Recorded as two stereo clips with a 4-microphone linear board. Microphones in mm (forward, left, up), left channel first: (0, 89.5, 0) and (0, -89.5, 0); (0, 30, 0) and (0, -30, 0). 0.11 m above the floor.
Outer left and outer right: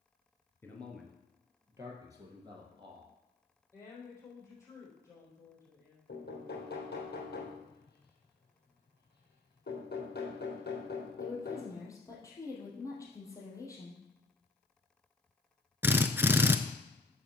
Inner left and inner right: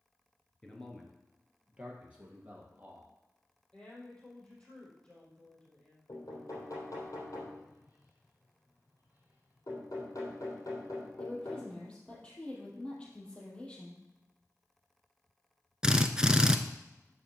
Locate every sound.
0.6 s a man speaking: 10° left (ahead or behind), 1.7 m; by 3.1 s 30° right (ahead or behind), 4 m
3.7 s a woman speaking: 15° left (ahead or behind), 4.5 m
6.1 s knocking: 65° left (ahead or behind), 3.5 m
11.2 s a woman speaking: 20° left (ahead or behind), 3 m
15.8 s a drill: 15° right (ahead or behind), 0.6 m